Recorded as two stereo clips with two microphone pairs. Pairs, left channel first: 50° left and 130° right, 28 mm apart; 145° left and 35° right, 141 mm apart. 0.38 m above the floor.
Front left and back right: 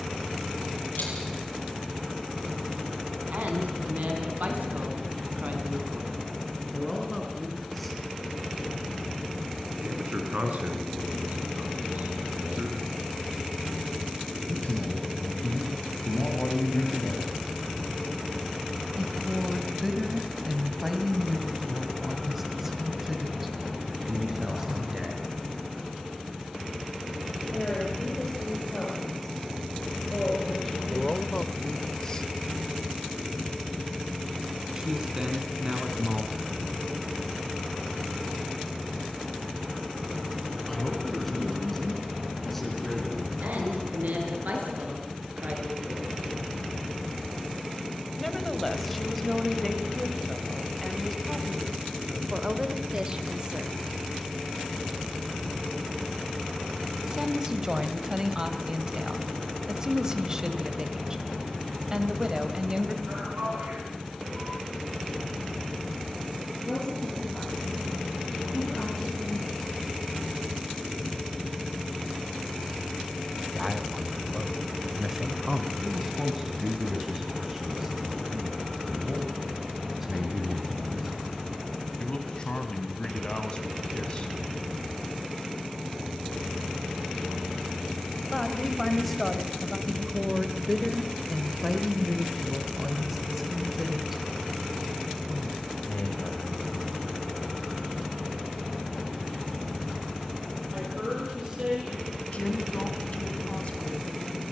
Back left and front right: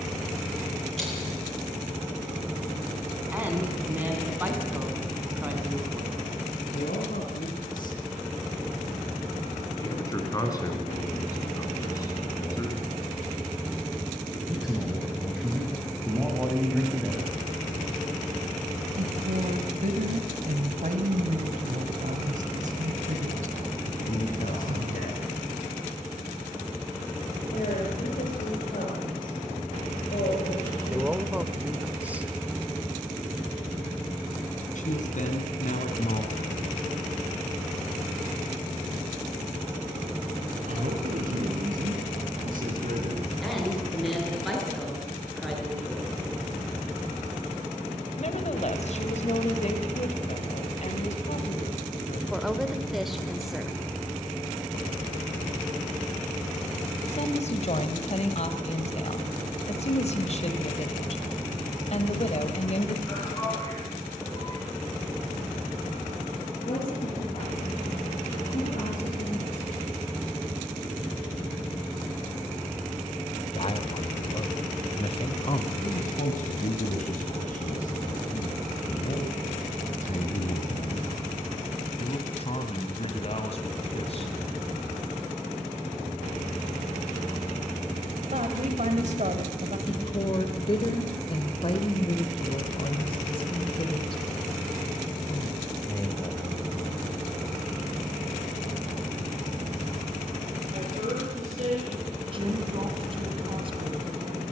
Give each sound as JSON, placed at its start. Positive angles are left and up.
{"t": 1.0, "sound": "a man speaking", "azimuth_deg": 55, "distance_m": 10.0}
{"t": 3.3, "sound": "a woman speaking", "azimuth_deg": -115, "distance_m": 3.5}
{"t": 6.7, "sound": "a man speaking", "azimuth_deg": 135, "distance_m": 4.0}
{"t": 9.8, "sound": "a man speaking", "azimuth_deg": -155, "distance_m": 4.0}
{"t": 14.5, "sound": "a man speaking", "azimuth_deg": 50, "distance_m": 3.0}
{"t": 19.0, "sound": "a woman speaking", "azimuth_deg": -50, "distance_m": 2.0}
{"t": 24.0, "sound": "a man speaking", "azimuth_deg": 160, "distance_m": 5.0}
{"t": 27.5, "sound": "a woman speaking", "azimuth_deg": 130, "distance_m": 8.0}
{"t": 30.9, "sound": "a man speaking", "azimuth_deg": 30, "distance_m": 1.1}
{"t": 34.8, "sound": "a man speaking", "azimuth_deg": 165, "distance_m": 3.0}
{"t": 40.7, "sound": "a man speaking", "azimuth_deg": -35, "distance_m": 4.0}
{"t": 43.4, "sound": "a woman speaking", "azimuth_deg": -125, "distance_m": 6.0}
{"t": 48.2, "sound": "a woman speaking", "azimuth_deg": 135, "distance_m": 2.0}
{"t": 52.3, "sound": "a woman speaking", "azimuth_deg": -125, "distance_m": 1.4}
{"t": 57.0, "sound": "a woman speaking", "azimuth_deg": 170, "distance_m": 1.9}
{"t": 63.1, "sound": "a man speaking", "azimuth_deg": -145, "distance_m": 7.5}
{"t": 66.7, "sound": "a woman speaking", "azimuth_deg": 110, "distance_m": 9.5}
{"t": 73.4, "sound": "a man speaking", "azimuth_deg": 160, "distance_m": 1.3}
{"t": 75.8, "sound": "a man speaking", "azimuth_deg": 150, "distance_m": 2.5}
{"t": 82.0, "sound": "a man speaking", "azimuth_deg": 105, "distance_m": 2.0}
{"t": 88.3, "sound": "a woman speaking", "azimuth_deg": -35, "distance_m": 2.0}
{"t": 89.9, "sound": "a woman speaking", "azimuth_deg": 150, "distance_m": 1.7}
{"t": 95.9, "sound": "a man speaking", "azimuth_deg": 80, "distance_m": 1.6}
{"t": 100.7, "sound": "a woman speaking", "azimuth_deg": -75, "distance_m": 9.0}
{"t": 102.2, "sound": "a woman speaking", "azimuth_deg": 10, "distance_m": 3.0}